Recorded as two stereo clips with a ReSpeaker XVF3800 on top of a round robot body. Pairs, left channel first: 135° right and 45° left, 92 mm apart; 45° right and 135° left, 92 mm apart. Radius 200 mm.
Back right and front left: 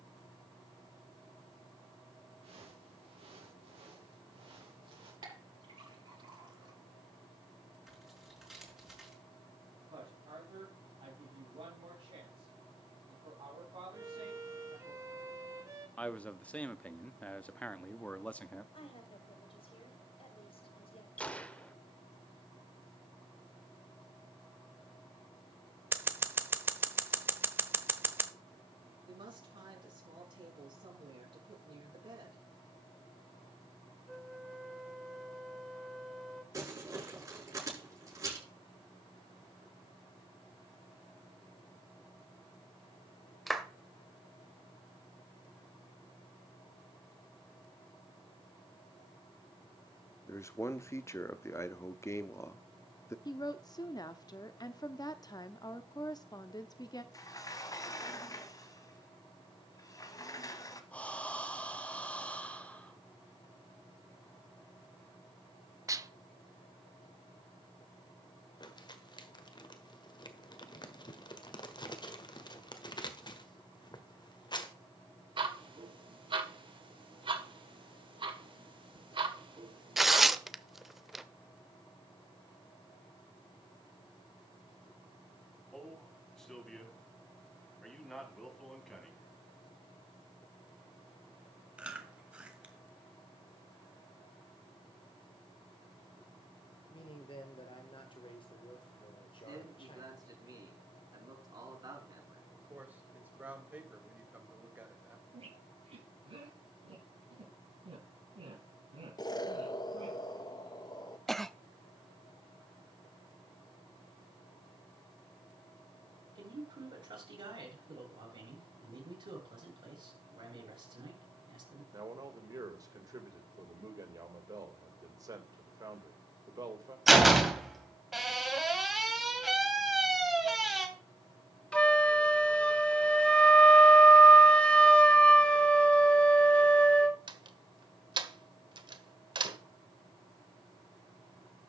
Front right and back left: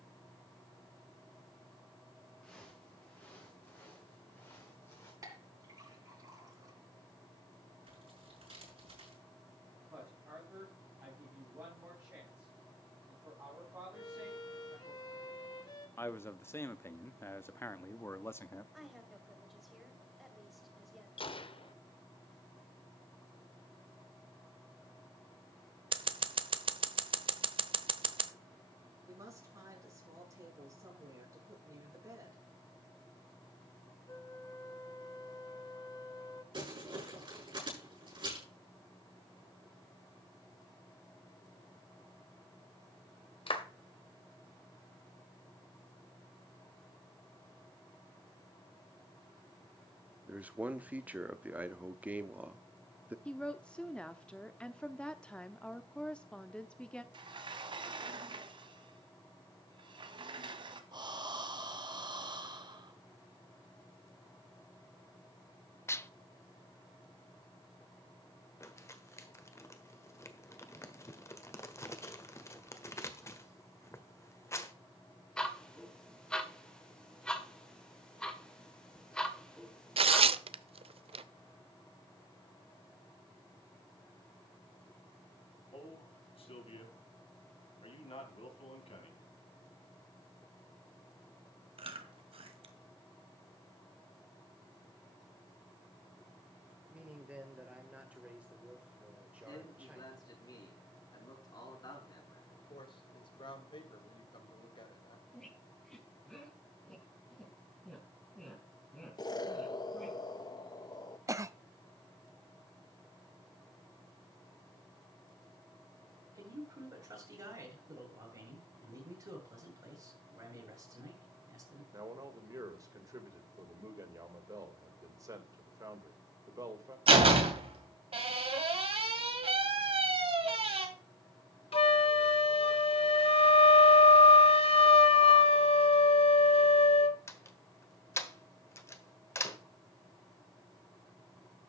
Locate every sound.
2.4 s footsteps: 35° left, 4 m; by 5.1 s 15° left, 5 m
5.2 s a clink: 85° left, 8 m
7.9 s tearing paper: 135° left, 6.5 m
9.9 s a woman speaking: 75° left, 4 m
13.9 s a violin: 10° right, 2.5 m
16.0 s a man speaking: 75° right, 0.9 m
18.7 s a woman speaking: 135° right, 2.5 m
21.2 s a gunshot: 60° right, 1.0 m
25.9 s scissors: 110° left, 1.0 m
29.1 s a woman speaking: 80° left, 7 m
34.1 s a flute: 45° right, 1.5 m
36.5 s crumpling: 100° left, 7 m
43.5 s a clap: 45° right, 1.9 m
50.3 s a man speaking: 165° right, 1.2 m
53.2 s a woman speaking: 120° right, 1.0 m
57.1 s a sliding door: 170° left, 0.8 m
60.9 s breathing: 155° left, 1.7 m
65.9 s dishes clattering: 5° left, 0.9 m
68.6 s crumpling: 105° right, 1.6 m
75.4 s ticking: 35° left, 2 m
80.0 s tearing paper: 135° left, 0.7 m
85.7 s a man speaking: 50° right, 3.5 m
91.8 s chewing: 125° left, 1.8 m
96.9 s a man speaking: 150° right, 1.9 m
99.5 s a man speaking: straight ahead, 7 m
102.5 s a man speaking: 25° right, 3.5 m
105.3 s a squeak: 40° left, 4 m
109.2 s an explosion: 90° right, 0.7 m
111.3 s a cough: 140° left, 0.9 m
116.3 s a man speaking: 80° left, 8 m
121.9 s a man speaking: 90° left, 3 m
127.1 s a door slam: 135° left, 2.5 m
131.7 s a flute: 55° right, 0.7 m
137.3 s a door slam: 15° left, 1.4 m